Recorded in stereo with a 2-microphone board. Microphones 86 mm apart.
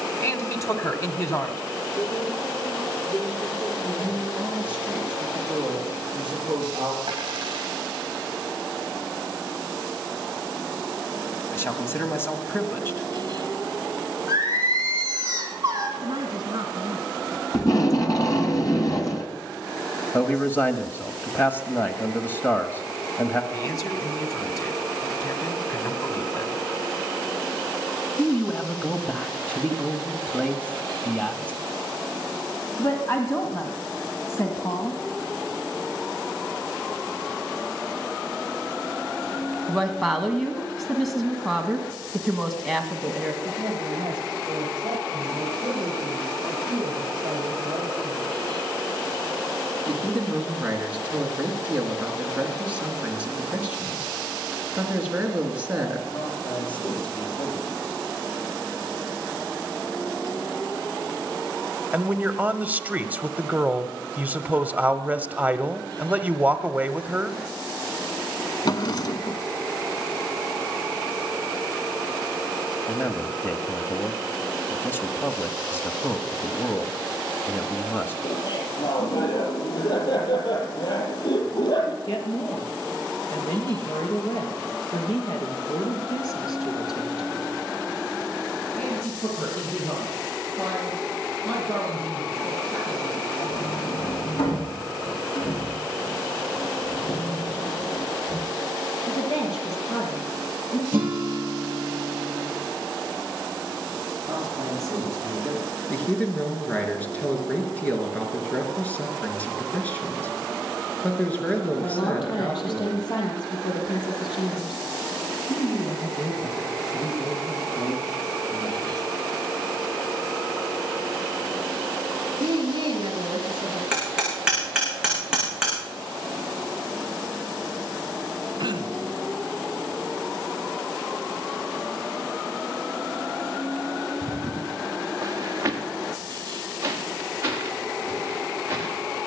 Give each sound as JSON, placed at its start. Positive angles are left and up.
{"t": 0.2, "sound": "a man speaking", "side_deg": 35, "distance_m": 1.2}
{"t": 1.9, "sound": "a man speaking", "side_deg": 25, "distance_m": 8.0}
{"t": 3.9, "sound": "a man speaking", "side_deg": -15, "distance_m": 6.5}
{"t": 7.1, "sound": "a dropped coin", "side_deg": -60, "distance_m": 4.5}
{"t": 11.5, "sound": "a man speaking", "side_deg": 30, "distance_m": 1.8}
{"t": 14.3, "sound": "singing", "side_deg": -40, "distance_m": 3.5}
{"t": 16.0, "sound": "a woman speaking", "side_deg": -60, "distance_m": 2.0}
{"t": 17.5, "sound": "tape being pulled", "side_deg": 45, "distance_m": 2.0}
{"t": 20.1, "sound": "a man speaking", "side_deg": 25, "distance_m": 1.2}
{"t": 23.5, "sound": "a man speaking", "side_deg": 45, "distance_m": 1.9}
{"t": 28.2, "sound": "a man speaking", "side_deg": 15, "distance_m": 1.6}
{"t": 32.8, "sound": "a woman speaking", "side_deg": 35, "distance_m": 1.8}
{"t": 39.7, "sound": "a woman speaking", "side_deg": 0, "distance_m": 1.7}
{"t": 43.4, "sound": "a man speaking", "side_deg": -50, "distance_m": 9.0}
{"t": 49.9, "sound": "a man speaking", "side_deg": -15, "distance_m": 4.0}
{"t": 56.1, "sound": "a man speaking", "side_deg": 75, "distance_m": 6.5}
{"t": 61.9, "sound": "a man speaking", "side_deg": -20, "distance_m": 1.0}
{"t": 68.7, "sound": "a drawer", "side_deg": 55, "distance_m": 0.6}
{"t": 72.9, "sound": "a man speaking", "side_deg": 25, "distance_m": 1.1}
{"t": 78.2, "sound": "laughter", "side_deg": 60, "distance_m": 7.0}
{"t": 82.0, "sound": "a woman speaking", "side_deg": 45, "distance_m": 4.0}
{"t": 88.7, "sound": "a man speaking", "side_deg": 15, "distance_m": 6.5}
{"t": 93.4, "sound": "a sliding door", "side_deg": 80, "distance_m": 9.0}
{"t": 99.1, "sound": "a woman speaking", "side_deg": 50, "distance_m": 6.0}
{"t": 100.9, "sound": "a guitar", "side_deg": -25, "distance_m": 3.5}
{"t": 104.2, "sound": "a man speaking", "side_deg": -35, "distance_m": 5.0}
{"t": 105.9, "sound": "a man speaking", "side_deg": 20, "distance_m": 4.0}
{"t": 111.8, "sound": "a woman speaking", "side_deg": 55, "distance_m": 8.0}
{"t": 115.5, "sound": "a man speaking", "side_deg": 45, "distance_m": 7.0}
{"t": 122.4, "sound": "a woman speaking", "side_deg": -55, "distance_m": 5.5}
{"t": 123.9, "sound": "hammering", "side_deg": -10, "distance_m": 9.0}
{"t": 128.6, "sound": "throat clearing", "side_deg": -60, "distance_m": 1.5}
{"t": 134.2, "sound": "footsteps", "side_deg": -50, "distance_m": 1.3}